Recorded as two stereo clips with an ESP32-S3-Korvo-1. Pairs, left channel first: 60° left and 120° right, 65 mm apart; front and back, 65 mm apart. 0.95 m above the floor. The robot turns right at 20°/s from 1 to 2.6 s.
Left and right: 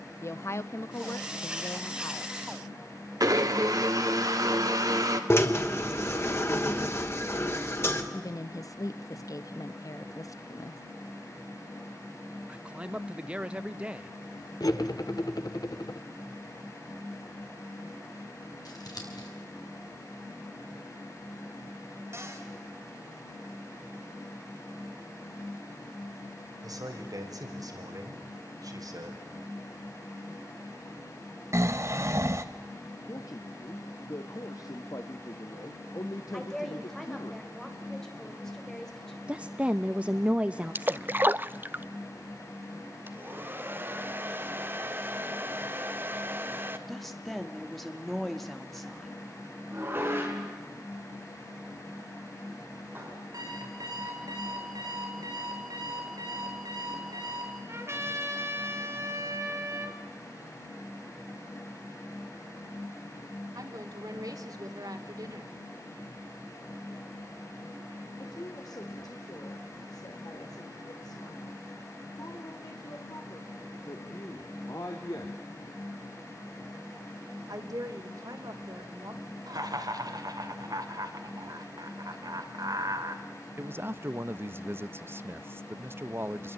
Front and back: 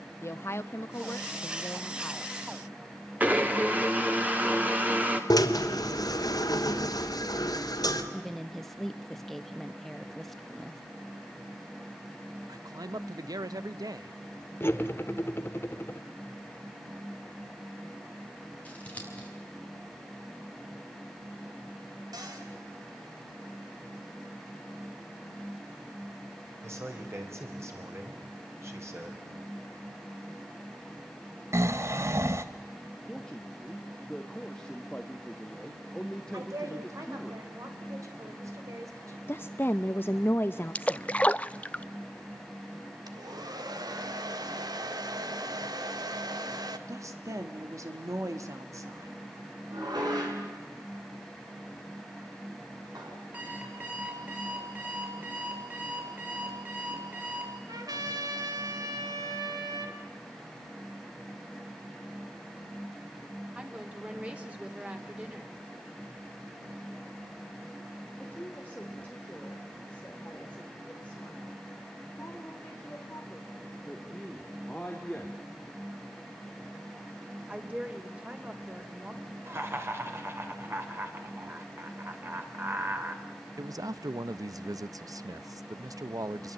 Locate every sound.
0.2 s a woman speaking: 35° left, 0.5 m; by 2.4 s 60° left, 0.5 m
3.2 s a blender: 115° right, 2.5 m
5.3 s a drill: 15° left, 2.5 m
8.1 s a woman speaking: 85° left, 0.9 m
12.5 s a man speaking: 170° left, 0.7 m
14.6 s cutlery clinking: 55° left, 1.5 m
18.6 s scissors: 65° left, 6 m
22.1 s a cupboard door: 165° right, 4 m
26.6 s a man speaking: 135° right, 5 m
31.5 s snoring: 150° right, 1.3 m
33.1 s a man speaking: 75° left, 1.4 m
36.3 s a woman speaking: 140° left, 4 m
39.3 s a woman speaking: 50° right, 0.7 m
40.8 s a splash: 70° right, 0.5 m
43.1 s a hair dryer: 175° right, 1.9 m
46.9 s a woman speaking: 145° left, 2.5 m
49.7 s dishes clattering: 175° right, 7 m
53.3 s an alarm clock: 120° right, 7 m
57.7 s a trumpet: 165° right, 3 m
63.5 s a woman speaking: 110° right, 3 m
68.2 s a woman speaking: 65° left, 3 m
73.9 s a man speaking: 75° left, 3.5 m
77.5 s a woman speaking: 110° right, 3 m
79.5 s laughter: 130° right, 3.5 m
83.6 s a man speaking: 170° right, 0.7 m